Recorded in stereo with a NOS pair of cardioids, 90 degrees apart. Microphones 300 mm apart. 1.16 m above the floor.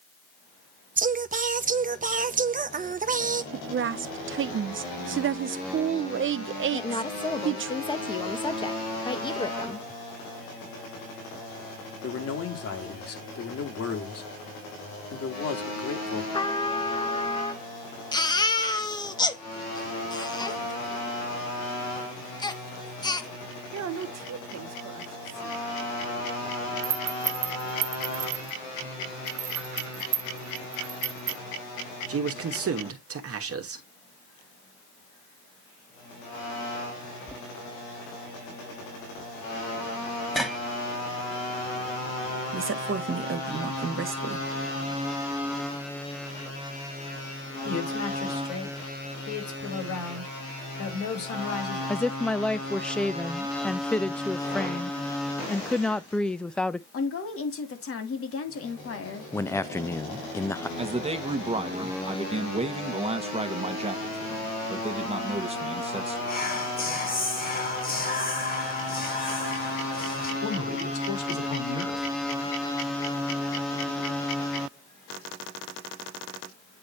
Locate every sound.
1.0 s singing: 25° right, 0.8 m
3.5 s a woman speaking: 40° right, 0.5 m
6.7 s a woman speaking: 15° left, 1.4 m
12.0 s a man speaking: 55° left, 2 m
16.3 s a trumpet: 15° left, 0.7 m
18.1 s a baby crying: 15° left, 1.1 m
23.7 s a woman speaking: 65° right, 1.1 m
26.8 s a rattle: 65° right, 1.0 m
32.1 s a man speaking: 50° right, 1.4 m
37.3 s knocking: straight ahead, 1.9 m
42.5 s a woman speaking: 45° right, 1.7 m
47.6 s a woman speaking: 70° left, 4 m
51.9 s a woman speaking: 5° left, 0.6 m
56.9 s a woman speaking: 45° left, 2.5 m
59.3 s a man speaking: 10° left, 0.8 m
60.8 s a man speaking: 20° right, 1.3 m
66.3 s whispering: 35° left, 2 m
70.4 s a man speaking: 70° left, 4 m